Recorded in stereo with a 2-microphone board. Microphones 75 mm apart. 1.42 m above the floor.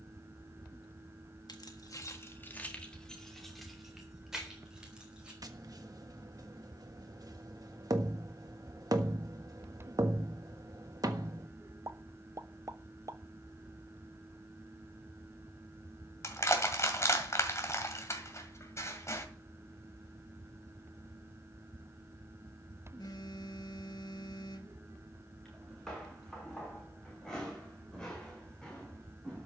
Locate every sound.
1.5 s keys jangling: 70° left (ahead or behind), 1.7 m; by 5.3 s 10° right (ahead or behind), 5 m
5.4 s tapping: 60° right (ahead or behind), 1.4 m
11.9 s a pop: 45° right (ahead or behind), 0.9 m
16.2 s crushing: 40° left (ahead or behind), 2 m
23.0 s a phone buzzing: 70° left (ahead or behind), 1.9 m
25.4 s footsteps: 10° left (ahead or behind), 8 m